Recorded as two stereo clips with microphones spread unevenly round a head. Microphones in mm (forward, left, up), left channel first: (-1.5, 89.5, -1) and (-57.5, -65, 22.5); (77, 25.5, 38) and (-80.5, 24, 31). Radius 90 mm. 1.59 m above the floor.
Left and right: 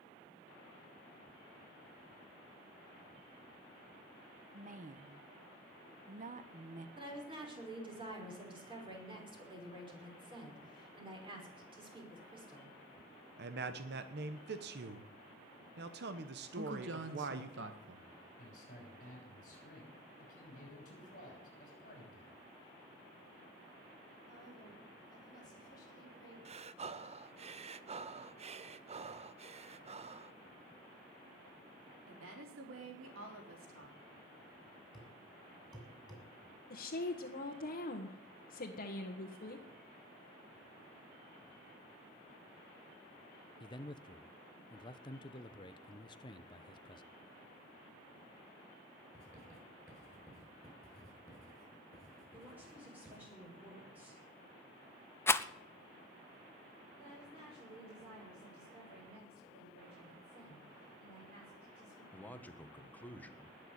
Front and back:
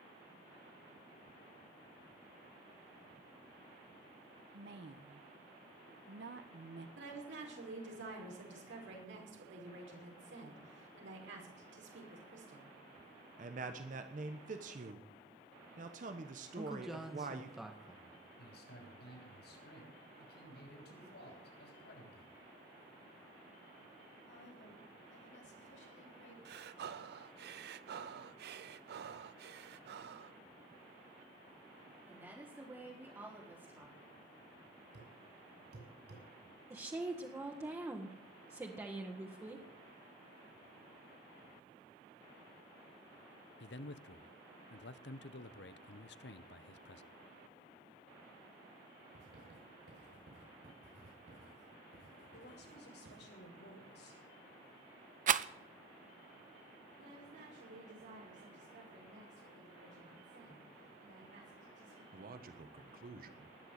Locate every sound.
4.5 s a woman speaking: 150° right, 1.2 m
7.0 s a woman speaking: 170° right, 5.5 m
13.4 s a man speaking: 130° right, 1.2 m
16.6 s a man speaking: 90° right, 1.5 m
18.4 s a man speaking: 20° left, 6.5 m
24.3 s a woman speaking: straight ahead, 5.5 m
26.4 s breathing: 165° right, 0.7 m
32.1 s a woman speaking: 100° right, 4 m
34.9 s a thud: 165° left, 6.5 m
36.7 s a woman speaking: 105° left, 1.5 m
43.6 s a man speaking: straight ahead, 0.6 m
49.1 s writing: 175° left, 9.5 m
52.3 s a woman speaking: 30° right, 5.5 m
55.3 s a rattle: 145° left, 0.8 m
57.0 s a woman speaking: 165° right, 7 m
62.1 s a man speaking: 150° left, 1.6 m